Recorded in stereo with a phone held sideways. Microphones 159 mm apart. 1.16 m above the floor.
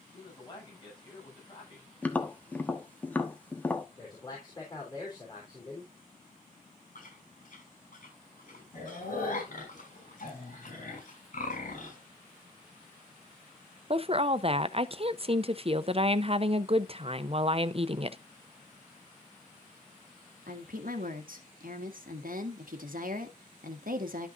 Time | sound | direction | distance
0.1 | a man speaking | 35° left (ahead or behind) | 7.5 m
2.0 | tapping | 10° left (ahead or behind) | 1.0 m
4.0 | a man speaking | 30° left (ahead or behind) | 4 m
7.0 | chewing | 60° left (ahead or behind) | 6.5 m
13.9 | a woman speaking | 40° right (ahead or behind) | 0.6 m
20.5 | a woman speaking | 70° right (ahead or behind) | 1.5 m